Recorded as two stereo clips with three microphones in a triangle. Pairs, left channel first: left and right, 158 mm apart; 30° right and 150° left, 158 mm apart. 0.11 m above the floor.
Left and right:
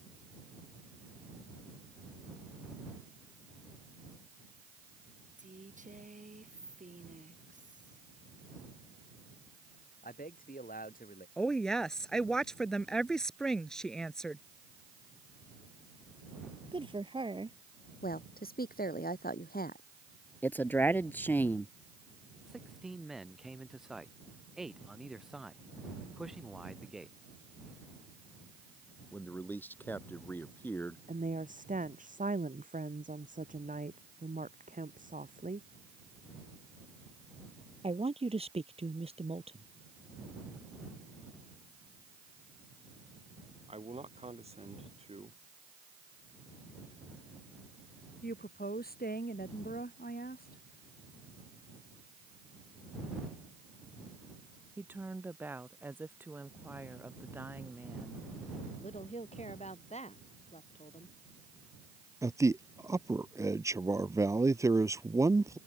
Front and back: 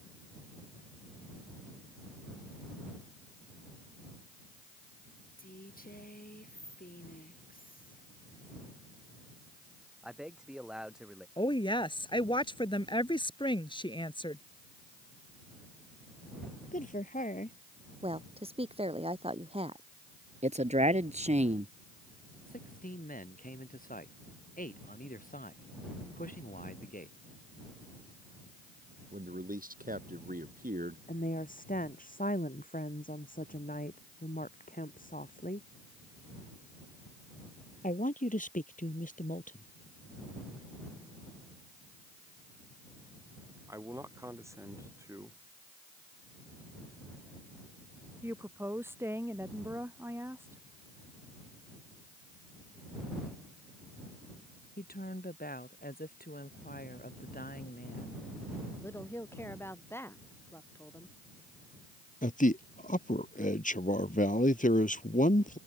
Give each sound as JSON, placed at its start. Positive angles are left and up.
{"t": 5.4, "sound": "a woman speaking", "azimuth_deg": -55}
{"t": 10.0, "sound": "a man speaking", "azimuth_deg": 65}
{"t": 11.4, "sound": "a woman speaking", "azimuth_deg": 5}
{"t": 16.7, "sound": "a woman speaking", "azimuth_deg": -40}
{"t": 18.0, "sound": "a woman speaking", "azimuth_deg": 100}
{"t": 20.4, "sound": "a man speaking", "azimuth_deg": 165}
{"t": 22.5, "sound": "a man speaking", "azimuth_deg": -5}
{"t": 29.1, "sound": "a man speaking", "azimuth_deg": 165}
{"t": 31.1, "sound": "a woman speaking", "azimuth_deg": -55}
{"t": 37.8, "sound": "a man speaking", "azimuth_deg": -45}
{"t": 43.7, "sound": "a man speaking", "azimuth_deg": -140}
{"t": 48.2, "sound": "a woman speaking", "azimuth_deg": 75}
{"t": 54.8, "sound": "a woman speaking", "azimuth_deg": -10}
{"t": 58.8, "sound": "a woman speaking", "azimuth_deg": 45}
{"t": 62.2, "sound": "a man speaking", "azimuth_deg": -20}